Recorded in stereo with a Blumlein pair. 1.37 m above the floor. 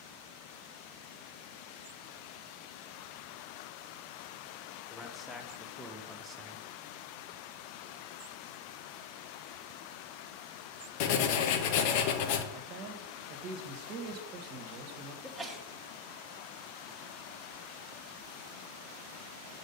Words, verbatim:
Red saxophone concert. These mysterious personages were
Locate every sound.
4.9 s a man speaking: 20° left, 1.8 m; by 6.7 s 30° right, 1.1 m
11.0 s writing: 45° left, 1.0 m
12.5 s a man speaking: 40° right, 1.8 m
15.2 s a sneeze: 10° right, 1.5 m